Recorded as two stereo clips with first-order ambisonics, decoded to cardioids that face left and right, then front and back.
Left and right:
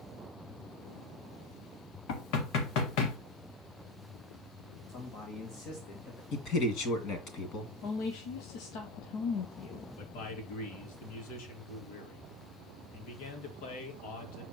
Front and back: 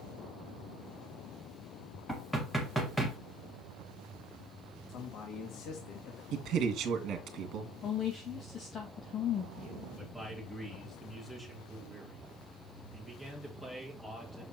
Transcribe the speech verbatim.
Somebody insisted that he pitied short-necked people. Only she used to stop at home with you. But by degrees, the musician grew weary. He began to play odds and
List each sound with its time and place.
2.1 s knocking: 85° left, 1.8 m
4.9 s a man speaking: 40° left, 1.5 m
6.3 s a man speaking: 135° left, 2.0 m
7.8 s a woman speaking: 65° left, 1.5 m
10.0 s a man speaking: 85° left, 2.5 m